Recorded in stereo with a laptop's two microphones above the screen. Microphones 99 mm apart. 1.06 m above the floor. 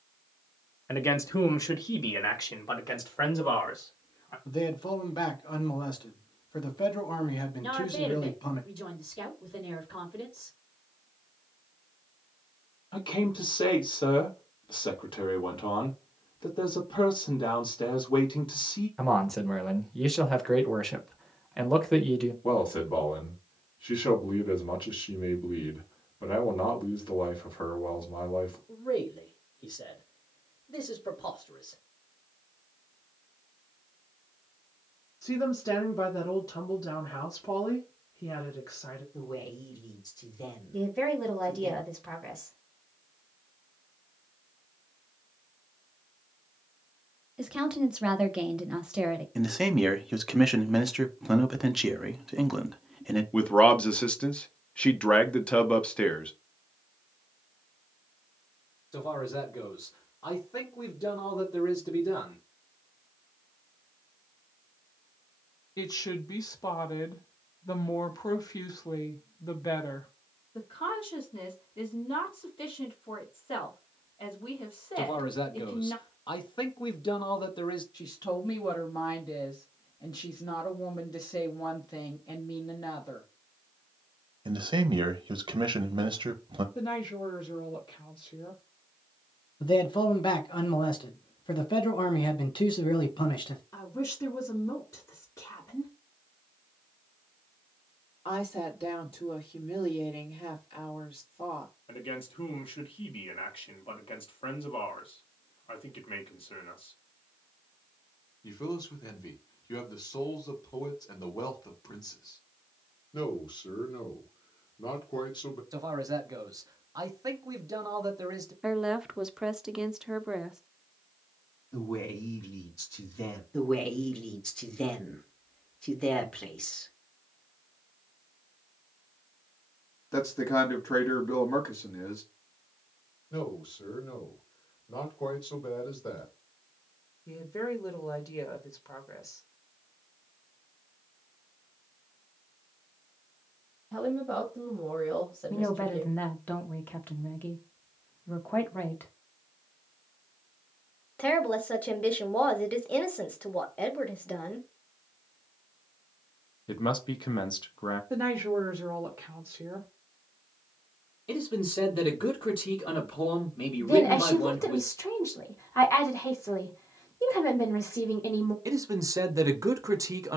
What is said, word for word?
And against whom should he be in action, but against friends of ours? They had fallen back unmolested, for the Federal Army had been Not too severely punished. Rejoined the scout with an air of confidence. I came to say, sir, the secretary went on, that there's a person downstairs waiting to see. Come on, said Merlin, ye shall have great worship, and look that ye do. Well, said Balin, she shall bleed as much as she may bleed, but I will not lose the life of her whiles my life. Really, he said, this is preposterous. See them standing by that old tumble-down house, Polly? He added excitedly. The way leads to them. We have very little idea of his progress. His countenance rather gained in austerity. In the same year, he was commissioned Minister Plenipotentiary to England. And it With Rob's assistance, she dragged the tub upstairs. So far as that goes, I think we've done all that there is to be done. It should be spotted. The more profusely, the better. The consciousness is not sufficient for itself. As we have said, so far as that goes, cannot... I think we've done all that there is. She's told me what her mind is, and she's not a woman to say one thing and mean another. In the same year, he was commissioned Minister... The nice orders are all that counts here. They had fallen back unmolested, for the Federal Army had been too severely punished. I wish there was a moat to this cabin. I sat down to a humiliating half-hour's thought. And against whom should he be in action, but against friends of ours? I think it may concern us. You fill us with envy. You have the souls of poets and the wealth of princes. No, sir, no. Not quite so bad. So far as that goes, I think we've done all that there is to... Her left was pressed against her breast. The way leads to them. The way leads to them. To their place. That's the kind of traitor Bill Murkison is. No, sir, no. Not quite so bad as that. We had very little idea of his progress. Tell him about the memorial, said Mister We know better King. than that, don't we, Captain Raggy? You were quite right. Terrible as such ambition was, it is innocence to what Edward has done. It must be commenced gra- The nice orders are all that counts here. It has been said that a good critique on a poem may be written by one who... Then, as she looked at me strangely, I added hastily, you haven't been receiving any more... It has been said that a good critique on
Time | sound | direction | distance
0.9 | a man speaking | 25° left (ahead or behind) | 0.5 m
4.5 | a man speaking | 55° left (ahead or behind) | 1.0 m
7.6 | a woman speaking | 75° left (ahead or behind) | 2.5 m
12.9 | a man speaking | 60° left (ahead or behind) | 1.2 m
19.0 | a man speaking | 5° left (ahead or behind) | 0.5 m
22.4 | a man speaking | 65° left (ahead or behind) | 1.7 m
28.7 | a man speaking | 50° left (ahead or behind) | 1.9 m
35.2 | a woman speaking | 40° left (ahead or behind) | 0.8 m
39.1 | a man speaking | 45° left (ahead or behind) | 1.1 m
40.7 | a woman speaking | 15° left (ahead or behind) | 1.2 m
47.4 | a woman speaking | 10° right (ahead or behind) | 0.6 m
49.4 | a man speaking | centre (ahead or behind) | 0.5 m
53.3 | a man speaking | 15° left (ahead or behind) | 0.5 m
58.9 | a man speaking | 45° left (ahead or behind) | 1.0 m
65.8 | a woman speaking | 45° left (ahead or behind) | 0.7 m
70.5 | a woman speaking | 85° left | 1.9 m
75.0 | a man speaking | 60° left (ahead or behind) | 0.7 m
77.9 | a woman speaking | 45° left (ahead or behind) | 1.0 m
84.5 | a man speaking | 60° right (ahead or behind) | 0.7 m
86.8 | a woman speaking | 65° left (ahead or behind) | 1.4 m
89.6 | a man speaking | 60° left (ahead or behind) | 0.6 m
93.7 | a woman speaking | 35° left (ahead or behind) | 2.0 m
98.2 | a woman speaking | 75° left (ahead or behind) | 1.8 m
101.9 | a man speaking | 80° left | 1.2 m
108.4 | a man speaking | 45° left (ahead or behind) | 0.9 m
113.1 | a man speaking | 55° left (ahead or behind) | 1.0 m
115.7 | a man speaking | 40° right (ahead or behind) | 0.7 m
118.6 | a woman speaking | 5° right (ahead or behind) | 0.5 m
121.7 | a man speaking | 40° left (ahead or behind) | 1.9 m
123.5 | a man speaking | 10° left (ahead or behind) | 0.9 m
130.1 | a man speaking | 35° left (ahead or behind) | 1.7 m
133.3 | a man speaking | 50° left (ahead or behind) | 2 m
137.3 | a woman speaking | 35° left (ahead or behind) | 1.1 m
143.9 | a woman speaking | 10° left (ahead or behind) | 1.0 m
145.5 | a woman speaking | 20° left (ahead or behind) | 0.7 m
151.2 | a woman speaking | 15° left (ahead or behind) | 0.9 m
156.7 | a man speaking | 60° left (ahead or behind) | 0.6 m
158.1 | a woman speaking | 25° right (ahead or behind) | 0.6 m
161.3 | a man speaking | 65° left (ahead or behind) | 1.6 m
163.8 | a woman speaking | 35° left (ahead or behind) | 0.9 m
168.7 | a man speaking | 35° right (ahead or behind) | 0.5 m